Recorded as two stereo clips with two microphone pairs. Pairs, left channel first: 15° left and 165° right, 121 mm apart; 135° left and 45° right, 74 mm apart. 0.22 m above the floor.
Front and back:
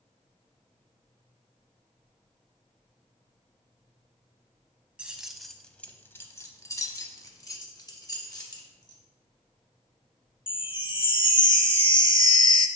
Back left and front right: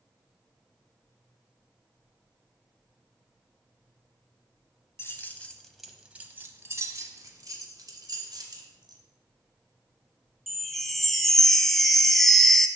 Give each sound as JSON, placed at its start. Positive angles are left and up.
{"t": 5.0, "sound": "keys jangling", "azimuth_deg": 115, "distance_m": 0.8}
{"t": 10.5, "sound": "a chime", "azimuth_deg": 50, "distance_m": 0.6}